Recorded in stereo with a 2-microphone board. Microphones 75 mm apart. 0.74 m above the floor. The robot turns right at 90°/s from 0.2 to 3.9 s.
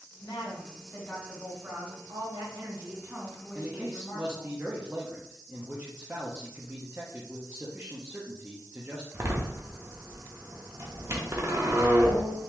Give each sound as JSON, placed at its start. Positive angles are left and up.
{"t": 0.2, "sound": "a woman speaking", "azimuth_deg": 75, "distance_m": 1.9}
{"t": 3.5, "sound": "a man speaking", "azimuth_deg": 180, "distance_m": 0.6}
{"t": 9.1, "sound": "a door slam", "side_deg": -40, "distance_m": 0.8}